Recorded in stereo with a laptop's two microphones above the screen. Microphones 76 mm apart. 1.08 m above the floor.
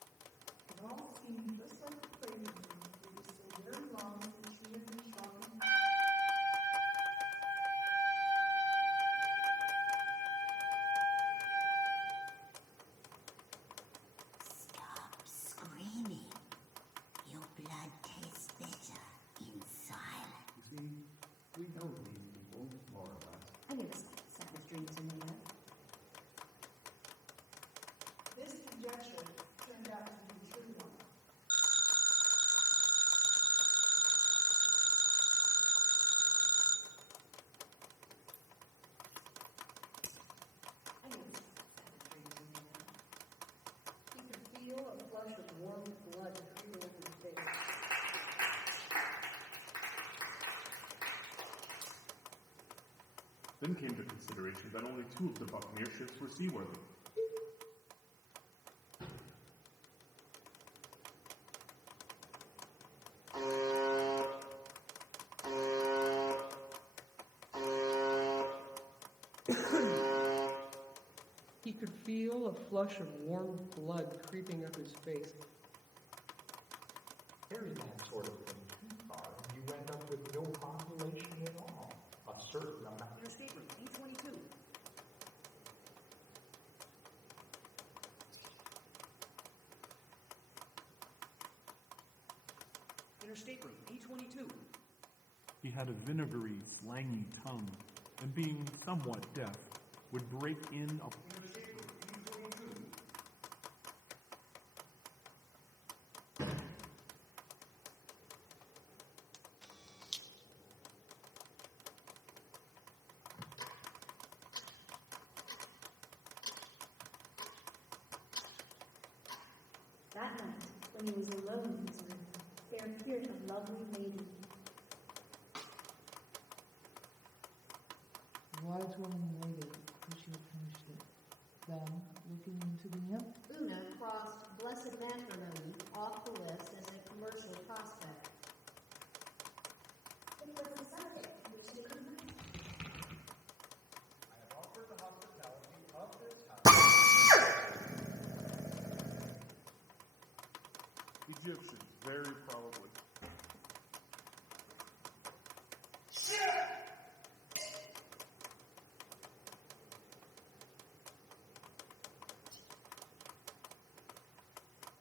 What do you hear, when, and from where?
0.7 s a woman speaking: 30° right (ahead or behind), 4.5 m; by 5.5 s 80° right, 3 m
5.6 s a trumpet: 60° right (ahead or behind), 3 m
14.4 s whispering: 5° right (ahead or behind), 0.7 m
20.6 s a man speaking: 65° right (ahead or behind), 2.5 m
23.7 s a woman speaking: 45° left (ahead or behind), 1.7 m
28.3 s a woman speaking: 65° right (ahead or behind), 5.5 m
31.5 s a phone ringing: 65° left (ahead or behind), 0.5 m
38.3 s scissors: 20° right (ahead or behind), 0.8 m
41.0 s a woman speaking: 85° right, 4.5 m
44.1 s a woman speaking: 60° right (ahead or behind), 3 m
47.4 s a clap: 85° right, 3 m
53.6 s a man speaking: 70° left (ahead or behind), 0.8 m
57.2 s a cowbell: 50° right (ahead or behind), 4 m
59.0 s a whoosh: 85° right, 5 m
63.3 s a buzzer: 55° right (ahead or behind), 2.5 m
69.5 s a cough: 35° left (ahead or behind), 0.6 m
71.7 s a woman speaking: 10° right (ahead or behind), 0.8 m
77.5 s a man speaking: 20° right (ahead or behind), 3 m
83.2 s a man speaking: 40° left (ahead or behind), 1.9 m
88.3 s whispering: 70° right (ahead or behind), 4 m
93.2 s a man speaking: 10° right (ahead or behind), 1.7 m
95.6 s a man speaking: 25° left (ahead or behind), 0.6 m
101.2 s a man speaking: 35° right (ahead or behind), 7 m
106.4 s a whoosh: 70° right (ahead or behind), 7.5 m
109.3 s a camera shutter: 10° right (ahead or behind), 0.8 m
113.3 s ticking: 70° left (ahead or behind), 1.0 m
120.1 s a woman speaking: 40° right (ahead or behind), 3.5 m
125.5 s a snare drum: 10° right (ahead or behind), 1.7 m
128.5 s a woman speaking: 10° right (ahead or behind), 0.6 m
133.5 s a woman speaking: 65° left (ahead or behind), 1.8 m
140.4 s a woman speaking: 30° right (ahead or behind), 7 m
142.2 s a squeak: 10° right (ahead or behind), 1.5 m
144.3 s a man speaking: 25° right (ahead or behind), 5.5 m
146.7 s a drill: 55° right (ahead or behind), 1.3 m
151.3 s a man speaking: 45° left (ahead or behind), 0.7 m
153.2 s a sliding door: 45° right (ahead or behind), 1.1 m
156.1 s a shout: 80° right, 5.5 m
157.6 s dishes clattering: 20° right (ahead or behind), 5.5 m
162.5 s whispering: 70° left (ahead or behind), 2.0 m